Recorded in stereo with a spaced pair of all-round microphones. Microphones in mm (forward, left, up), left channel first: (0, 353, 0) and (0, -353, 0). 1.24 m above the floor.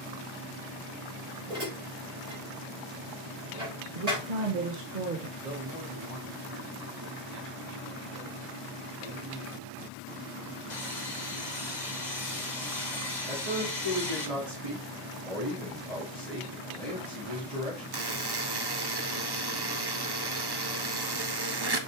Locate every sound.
1.5 s dishes clattering: 65° right (ahead or behind), 4 m
4.0 s a woman speaking: 85° right, 1.4 m
5.4 s a man speaking: 60° right (ahead or behind), 2.5 m
10.7 s sawing: 80° left, 2 m
13.3 s a man speaking: 55° right (ahead or behind), 3 m
17.9 s a buzzer: 35° right (ahead or behind), 0.9 m